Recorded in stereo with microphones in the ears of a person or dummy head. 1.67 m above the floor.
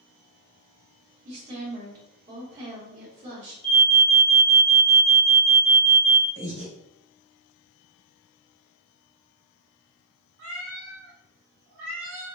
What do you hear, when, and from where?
1.2 s a woman speaking: 40° right (ahead or behind), 1.6 m
3.6 s an alarm: 45° left (ahead or behind), 0.6 m
6.3 s breathing: 65° right (ahead or behind), 1.8 m
10.4 s a cat meowing: 60° right (ahead or behind), 1.6 m